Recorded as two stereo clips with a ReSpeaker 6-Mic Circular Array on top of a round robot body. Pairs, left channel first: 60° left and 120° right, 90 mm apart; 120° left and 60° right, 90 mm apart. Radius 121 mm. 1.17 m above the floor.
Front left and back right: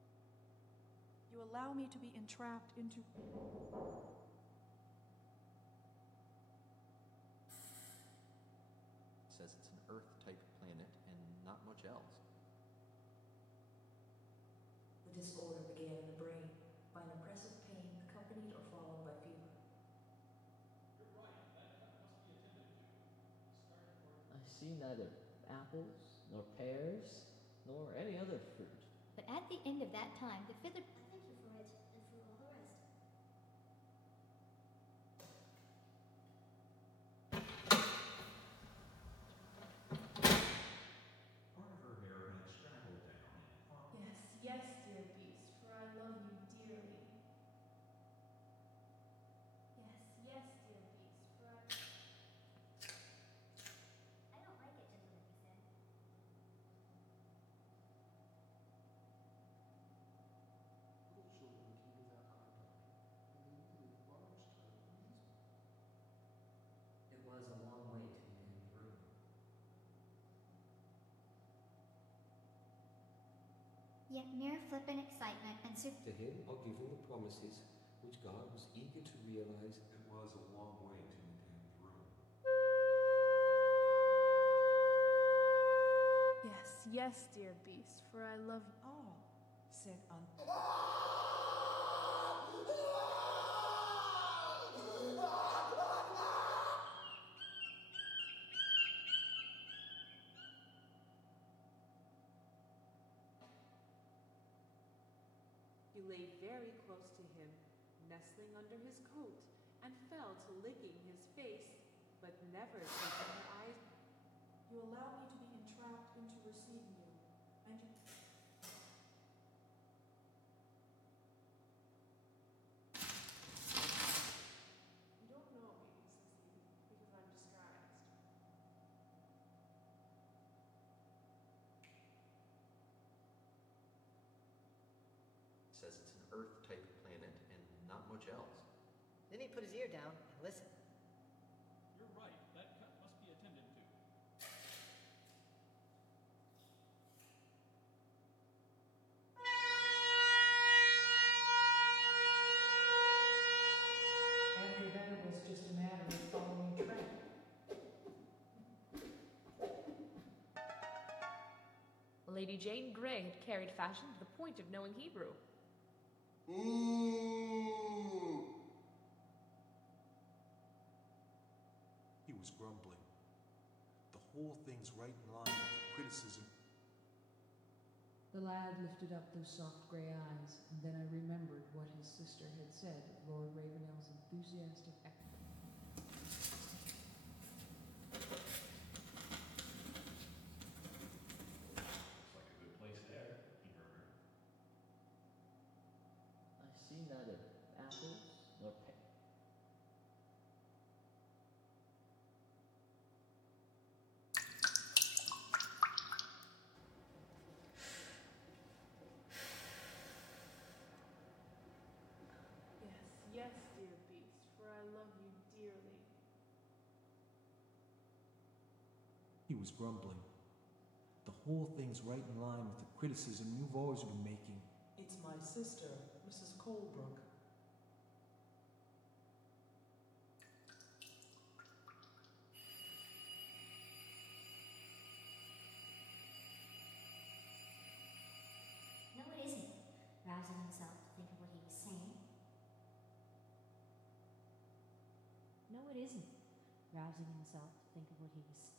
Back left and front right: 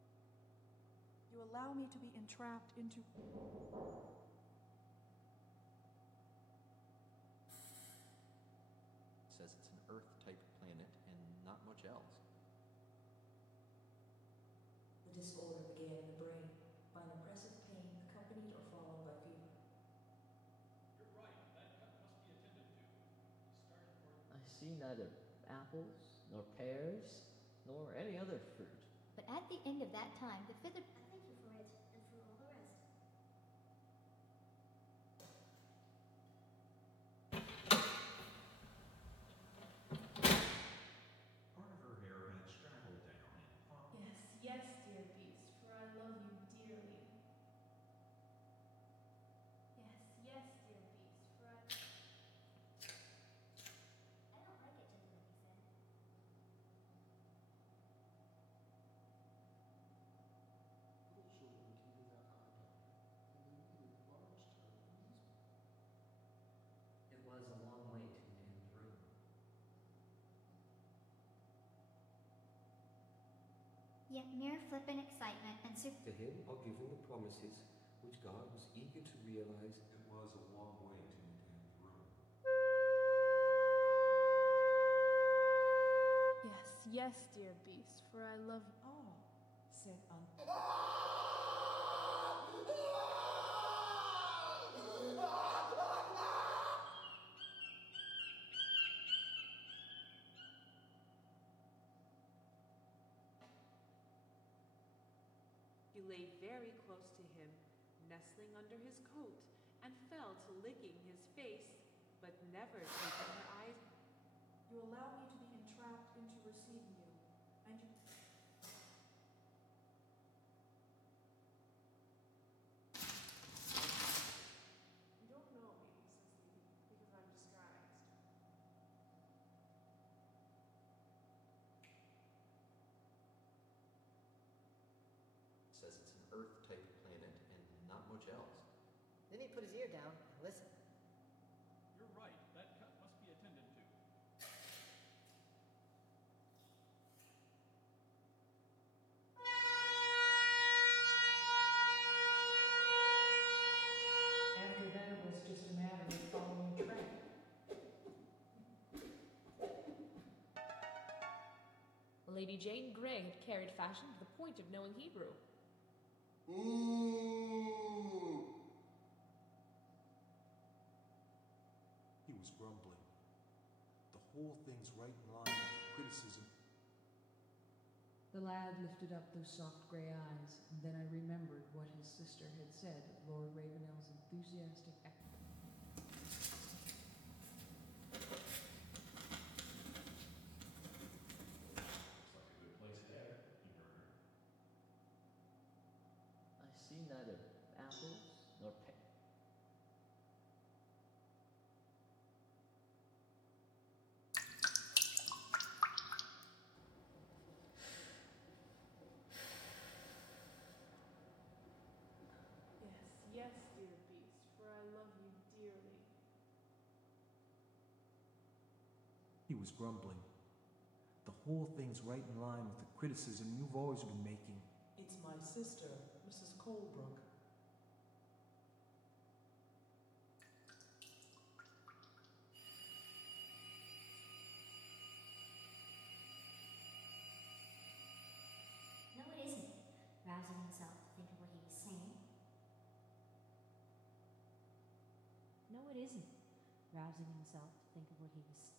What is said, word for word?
You allow me to be entrapped into... It says it's an Earth-type planet and not much else. The disorder began in the brain by an oppressive pain accompanied or followed by fever. You're right. That, that must be attended to. Started for... I see neither apples, nor pears, nor any other fruit. But at the end of that time, the fifth... I thank you for it, and for all the rest. Part of her hair had straggled down and popped. Yes, yes, dear beast, for I love you dearly. Yes, yes, dear beast, for I... I don't like it, gentlemen, he said. Little children came without contact, and they needed large time amusement. It was a long way to man's room. Yet mere flippant excitement and super... To him are given the promises which God was eager to realize. It was a long way to Natan's room. Yes, yes, dear beast, for I love you. Oh, said Un... He lay very close to him, nestling under his coat, and fell to licking his face, but never taking her eyes. You allow me to be entrapped into receiving you, and you... You don't know me, says he, because I'm disguised. Says it's an Earth-type planet and not much else. Then he put his ear down and listened. You're right. That cut must be attended to. After that, it was just a matter of following track. Lady Jane Grey had carried fashion to the point of knowing Hebrew. Ooh. He was grumbling. The whole thing's right in line with the criticism. The lad lifted up those soft gray eyes, and then I remembered what his sister had said of Lord Ravenel's enthusiastic acting. I see neither apples nor pears. Yes, yes, dear beast, for I love you dearly. He was grumbling. The whole thing's right in line with the criticism you've always been making. It's my sister, Missus Colebrook. No, it isn't. Rousing himself to think of what he was saying. No, it isn't. Rousing himself to think of what he was saying.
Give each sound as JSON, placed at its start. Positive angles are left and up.
{"t": 1.3, "sound": "a woman speaking", "azimuth_deg": 160, "distance_m": 0.9}
{"t": 3.1, "sound": "knocking", "azimuth_deg": -55, "distance_m": 4.5}
{"t": 7.5, "sound": "a hiss", "azimuth_deg": 115, "distance_m": 2.5}
{"t": 9.3, "sound": "a man speaking", "azimuth_deg": -85, "distance_m": 0.6}
{"t": 15.1, "sound": "a woman speaking", "azimuth_deg": 125, "distance_m": 4.5}
{"t": 20.9, "sound": "a man speaking", "azimuth_deg": -150, "distance_m": 7.5}
{"t": 24.3, "sound": "a man speaking", "azimuth_deg": 40, "distance_m": 0.6}
{"t": 29.2, "sound": "a woman speaking", "azimuth_deg": 75, "distance_m": 0.8}
{"t": 30.9, "sound": "a woman speaking", "azimuth_deg": 50, "distance_m": 4.0}
{"t": 35.2, "sound": "a splash", "azimuth_deg": 130, "distance_m": 5.5}
{"t": 37.3, "sound": "a door slam", "azimuth_deg": 110, "distance_m": 0.7}
{"t": 41.5, "sound": "a man speaking", "azimuth_deg": 20, "distance_m": 5.5}
{"t": 43.9, "sound": "a woman speaking", "azimuth_deg": -75, "distance_m": 4.5}
{"t": 49.8, "sound": "a woman speaking", "azimuth_deg": -165, "distance_m": 4.5}
{"t": 51.7, "sound": "chewing", "azimuth_deg": 125, "distance_m": 0.9}
{"t": 54.3, "sound": "a woman speaking", "azimuth_deg": 130, "distance_m": 4.5}
{"t": 61.1, "sound": "a man speaking", "azimuth_deg": -65, "distance_m": 3.5}
{"t": 67.1, "sound": "a man speaking", "azimuth_deg": -165, "distance_m": 6.0}
{"t": 74.1, "sound": "a woman speaking", "azimuth_deg": -175, "distance_m": 1.0}
{"t": 76.0, "sound": "a man speaking", "azimuth_deg": 55, "distance_m": 1.7}
{"t": 79.9, "sound": "a man speaking", "azimuth_deg": 95, "distance_m": 4.0}
{"t": 82.4, "sound": "a flute", "azimuth_deg": 65, "distance_m": 0.9}
{"t": 86.4, "sound": "a woman speaking", "azimuth_deg": 105, "distance_m": 0.6}
{"t": 88.8, "sound": "a woman speaking", "azimuth_deg": 145, "distance_m": 1.2}
{"t": 90.4, "sound": "a scream", "azimuth_deg": 15, "distance_m": 2.5}
{"t": 96.9, "sound": "a bird", "azimuth_deg": 125, "distance_m": 1.1}
{"t": 103.4, "sound": "a snare drum", "azimuth_deg": 30, "distance_m": 5.5}
{"t": 105.9, "sound": "a woman speaking", "azimuth_deg": -160, "distance_m": 0.9}
{"t": 112.8, "sound": "a zipper", "azimuth_deg": 5, "distance_m": 3.5}
{"t": 114.7, "sound": "a woman speaking", "azimuth_deg": -130, "distance_m": 2.5}
{"t": 118.0, "sound": "tape being pulled", "azimuth_deg": 150, "distance_m": 7.5}
{"t": 122.9, "sound": "crumpling", "azimuth_deg": 170, "distance_m": 1.2}
{"t": 125.2, "sound": "a woman speaking", "azimuth_deg": -105, "distance_m": 2.5}
{"t": 131.8, "sound": "a finger snap", "azimuth_deg": 180, "distance_m": 3.0}
{"t": 135.7, "sound": "a man speaking", "azimuth_deg": 140, "distance_m": 2.0}
{"t": 139.3, "sound": "a man speaking", "azimuth_deg": -25, "distance_m": 1.3}
{"t": 141.9, "sound": "a man speaking", "azimuth_deg": 55, "distance_m": 1.4}
{"t": 144.4, "sound": "chewing", "azimuth_deg": 80, "distance_m": 8.0}
{"t": 149.4, "sound": "a siren", "azimuth_deg": 150, "distance_m": 6.0}
{"t": 154.6, "sound": "a woman speaking", "azimuth_deg": 180, "distance_m": 3.5}
{"t": 156.1, "sound": "a whoosh", "azimuth_deg": -70, "distance_m": 1.7}
{"t": 160.6, "sound": "a ringtone", "azimuth_deg": -55, "distance_m": 0.8}
{"t": 162.3, "sound": "a woman speaking", "azimuth_deg": 140, "distance_m": 0.6}
{"t": 166.5, "sound": "a shout", "azimuth_deg": -25, "distance_m": 1.4}
{"t": 172.3, "sound": "a man speaking", "azimuth_deg": 145, "distance_m": 1.1}
{"t": 175.5, "sound": "a guitar", "azimuth_deg": -135, "distance_m": 2.5}
{"t": 178.3, "sound": "a woman speaking", "azimuth_deg": -165, "distance_m": 0.8}
{"t": 185.2, "sound": "writing", "azimuth_deg": -90, "distance_m": 1.1}
{"t": 192.1, "sound": "a man speaking", "azimuth_deg": 135, "distance_m": 5.0}
{"t": 196.6, "sound": "a man speaking", "azimuth_deg": -150, "distance_m": 0.9}
{"t": 197.9, "sound": "a cowbell", "azimuth_deg": 145, "distance_m": 6.0}
{"t": 204.3, "sound": "dripping", "azimuth_deg": 90, "distance_m": 0.7}
{"t": 206.8, "sound": "breathing", "azimuth_deg": 150, "distance_m": 0.9}
{"t": 212.8, "sound": "a woman speaking", "azimuth_deg": -50, "distance_m": 1.0}
{"t": 219.5, "sound": "a man speaking", "azimuth_deg": -130, "distance_m": 0.5}
{"t": 225.0, "sound": "a woman speaking", "azimuth_deg": 95, "distance_m": 2.0}
{"t": 230.4, "sound": "dripping", "azimuth_deg": 55, "distance_m": 0.9}
{"t": 232.5, "sound": "a phone ringing", "azimuth_deg": -50, "distance_m": 3.5}
{"t": 239.1, "sound": "a woman speaking", "azimuth_deg": 0, "distance_m": 4.5}
{"t": 245.7, "sound": "a woman speaking", "azimuth_deg": -95, "distance_m": 0.5}